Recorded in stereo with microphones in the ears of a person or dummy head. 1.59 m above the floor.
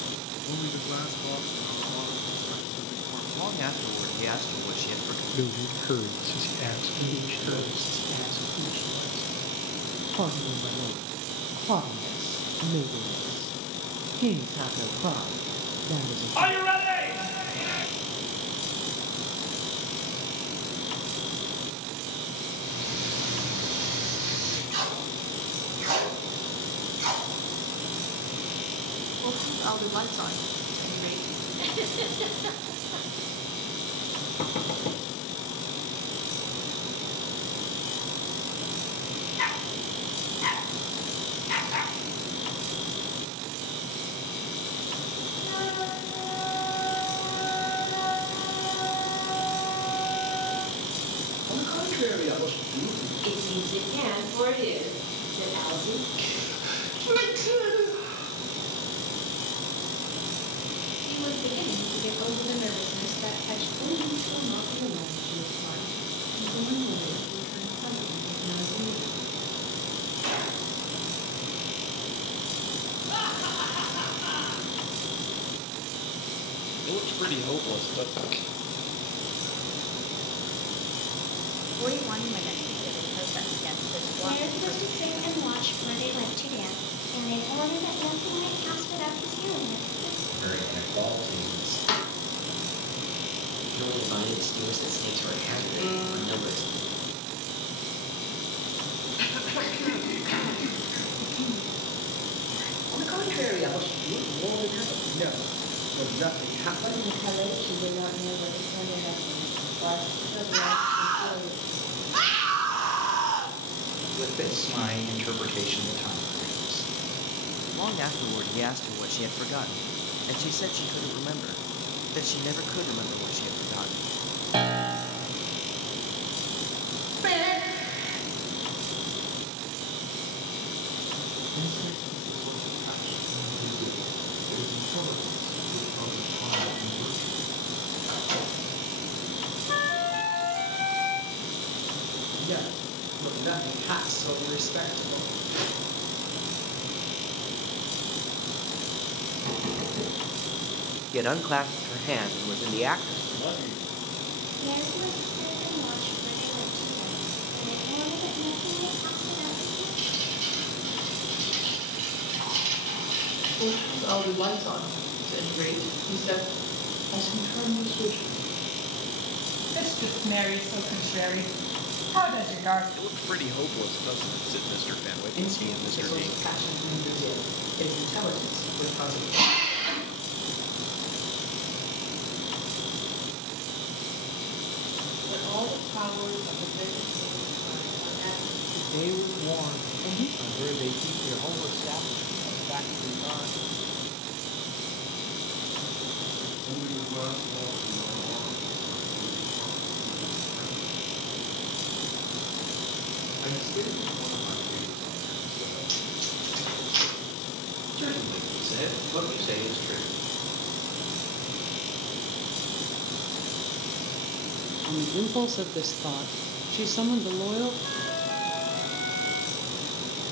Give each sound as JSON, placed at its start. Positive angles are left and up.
{"t": 0.5, "sound": "a man speaking", "side_deg": 60, "distance_m": 0.9}
{"t": 3.4, "sound": "a man speaking", "side_deg": 55, "distance_m": 0.8}
{"t": 5.3, "sound": "a man speaking", "side_deg": 40, "distance_m": 0.5}
{"t": 7.0, "sound": "a man speaking", "side_deg": -75, "distance_m": 1.5}
{"t": 10.2, "sound": "a woman speaking", "side_deg": -40, "distance_m": 0.5}
{"t": 16.4, "sound": "a shout", "side_deg": 10, "distance_m": 3.0}
{"t": 22.6, "sound": "frying", "side_deg": -80, "distance_m": 4.0}
{"t": 24.7, "sound": "tape being pulled", "side_deg": -35, "distance_m": 5.5}
{"t": 29.2, "sound": "a woman speaking", "side_deg": -85, "distance_m": 1.0}
{"t": 31.6, "sound": "a giggle", "side_deg": -30, "distance_m": 0.9}
{"t": 34.4, "sound": "knocking", "side_deg": 45, "distance_m": 1.1}
{"t": 39.4, "sound": "a dog barking", "side_deg": 45, "distance_m": 2.0}
{"t": 45.4, "sound": "a flute", "side_deg": 20, "distance_m": 1.2}
{"t": 51.5, "sound": "a man speaking", "side_deg": -55, "distance_m": 3.0}
{"t": 53.2, "sound": "a woman speaking", "side_deg": -60, "distance_m": 3.0}
{"t": 56.2, "sound": "a sneeze", "side_deg": -65, "distance_m": 1.2}
{"t": 61.1, "sound": "a woman speaking", "side_deg": 55, "distance_m": 1.9}
{"t": 63.8, "sound": "a woman speaking", "side_deg": -50, "distance_m": 1.8}
{"t": 70.2, "sound": "a gunshot", "side_deg": -60, "distance_m": 4.0}
{"t": 73.1, "sound": "laughter", "side_deg": 75, "distance_m": 4.0}
{"t": 76.8, "sound": "a man speaking", "side_deg": 35, "distance_m": 1.1}
{"t": 78.2, "sound": "breathing", "side_deg": 20, "distance_m": 1.3}
{"t": 81.8, "sound": "a woman speaking", "side_deg": -10, "distance_m": 1.2}
{"t": 84.2, "sound": "a woman speaking", "side_deg": 45, "distance_m": 1.7}
{"t": 90.3, "sound": "a man speaking", "side_deg": -50, "distance_m": 4.5}
{"t": 91.9, "sound": "a pop", "side_deg": 50, "distance_m": 1.6}
{"t": 93.7, "sound": "a man speaking", "side_deg": -70, "distance_m": 2.0}
{"t": 95.8, "sound": "a piano", "side_deg": 25, "distance_m": 1.7}
{"t": 99.0, "sound": "throat clearing", "side_deg": 45, "distance_m": 1.0}
{"t": 102.9, "sound": "a man speaking", "side_deg": 0, "distance_m": 4.0}
{"t": 105.0, "sound": "a woman speaking", "side_deg": -50, "distance_m": 1.5}
{"t": 106.8, "sound": "a woman speaking", "side_deg": -40, "distance_m": 4.0}
{"t": 110.5, "sound": "a scream", "side_deg": -75, "distance_m": 1.3}
{"t": 114.2, "sound": "a man speaking", "side_deg": 0, "distance_m": 1.8}
{"t": 117.8, "sound": "a man speaking", "side_deg": 60, "distance_m": 0.5}
{"t": 124.5, "sound": "a piano", "side_deg": -25, "distance_m": 0.8}
{"t": 127.2, "sound": "singing", "side_deg": -40, "distance_m": 1.2}
{"t": 131.5, "sound": "a man speaking", "side_deg": -90, "distance_m": 1.9}
{"t": 136.3, "sound": "a microwave", "side_deg": -40, "distance_m": 5.5}
{"t": 139.7, "sound": "a flute", "side_deg": 40, "distance_m": 0.7}
{"t": 142.3, "sound": "a woman speaking", "side_deg": -65, "distance_m": 2.0}
{"t": 145.4, "sound": "a whoosh", "side_deg": -60, "distance_m": 4.5}
{"t": 149.4, "sound": "knocking", "side_deg": -45, "distance_m": 5.5}
{"t": 151.1, "sound": "a man speaking", "side_deg": 0, "distance_m": 0.7}
{"t": 153.3, "sound": "a man speaking", "side_deg": 50, "distance_m": 1.5}
{"t": 154.6, "sound": "a woman speaking", "side_deg": -65, "distance_m": 3.5}
{"t": 160.0, "sound": "dripping", "side_deg": -40, "distance_m": 6.0}
{"t": 163.6, "sound": "a woman speaking", "side_deg": 40, "distance_m": 4.5}
{"t": 169.8, "sound": "a woman speaking", "side_deg": -25, "distance_m": 1.7}
{"t": 172.9, "sound": "a man speaking", "side_deg": 50, "distance_m": 0.5}
{"t": 175.4, "sound": "a man speaking", "side_deg": 60, "distance_m": 2.5}
{"t": 179.3, "sound": "a drill", "side_deg": -35, "distance_m": 5.0}
{"t": 185.3, "sound": "a woman speaking", "side_deg": -40, "distance_m": 5.0}
{"t": 188.8, "sound": "a woman speaking", "side_deg": 45, "distance_m": 0.7}
{"t": 190.4, "sound": "a man speaking", "side_deg": -10, "distance_m": 1.0}
{"t": 196.6, "sound": "a man speaking", "side_deg": -10, "distance_m": 4.0}
{"t": 203.4, "sound": "a man speaking", "side_deg": 50, "distance_m": 5.0}
{"t": 205.9, "sound": "tape being pulled", "side_deg": -25, "distance_m": 4.0}
{"t": 208.0, "sound": "a man speaking", "side_deg": -40, "distance_m": 5.0}
{"t": 214.9, "sound": "a woman speaking", "side_deg": -15, "distance_m": 0.6}
{"t": 217.8, "sound": "a flute", "side_deg": -65, "distance_m": 1.6}